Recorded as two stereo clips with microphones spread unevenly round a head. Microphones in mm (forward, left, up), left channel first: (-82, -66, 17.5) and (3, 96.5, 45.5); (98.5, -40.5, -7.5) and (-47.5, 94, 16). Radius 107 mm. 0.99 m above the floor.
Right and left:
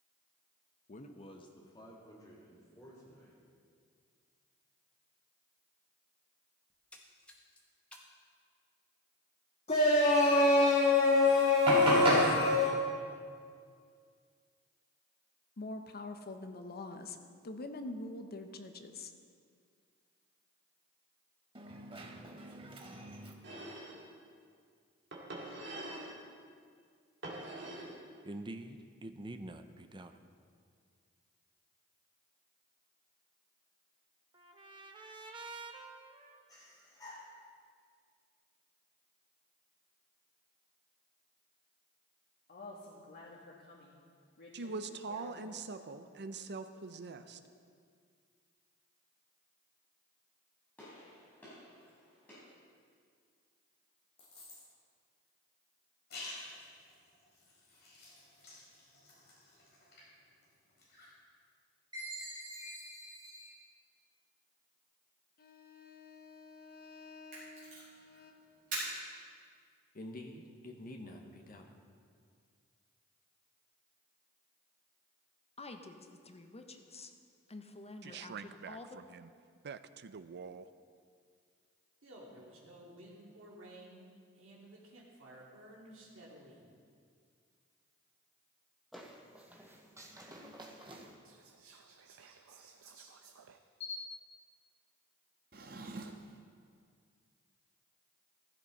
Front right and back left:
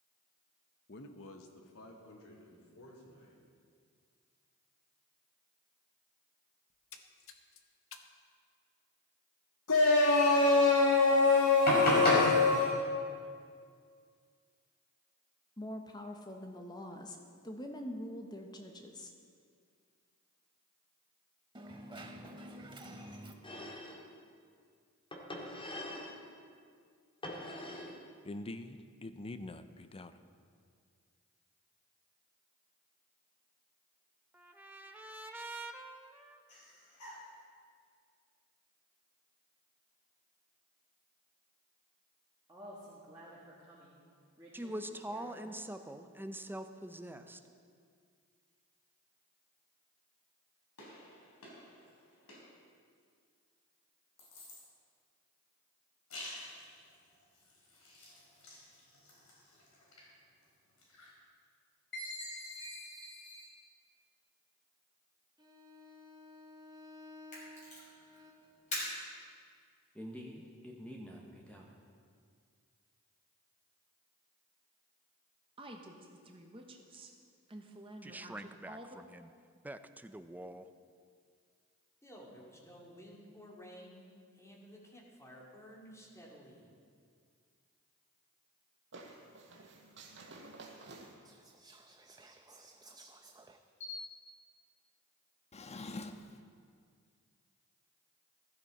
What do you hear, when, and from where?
0.9 s a man speaking: 80° right, 0.7 m; by 3.4 s 40° right, 4 m
6.7 s a splash: 35° right, 0.9 m
9.7 s a shout: 60° right, 1.4 m
11.7 s knocking: straight ahead, 6 m
15.6 s a woman speaking: 110° right, 1.0 m
21.6 s a dropped coin: 95° left, 0.9 m
23.4 s dishes clattering: 20° left, 2 m
28.2 s a man speaking: 5° right, 0.6 m
34.3 s a trumpet: 75° left, 0.7 m
36.5 s breathing: 40° right, 6 m
42.5 s a woman speaking: 145° right, 1.6 m
44.5 s a woman speaking: 55° left, 0.7 m
50.8 s a gunshot: 35° right, 4.5 m
54.2 s a dropped coin: 55° right, 5 m
56.1 s a splash: 75° right, 4 m
61.9 s a chime: 10° right, 5.5 m
65.4 s a violin: 150° right, 1.1 m
67.3 s a camera shutter: 10° left, 6 m
70.0 s a man speaking: 120° right, 1.2 m
75.6 s a woman speaking: 155° right, 1.2 m
78.0 s a man speaking: 50° left, 0.5 m
82.0 s a man speaking: 35° left, 2.5 m
88.9 s footsteps: 150° left, 2 m; by 91.2 s 115° left, 2.5 m
91.2 s whispering: 65° left, 0.6 m
93.8 s a camera shutter: 100° right, 3 m
95.5 s a drawer: 20° left, 0.7 m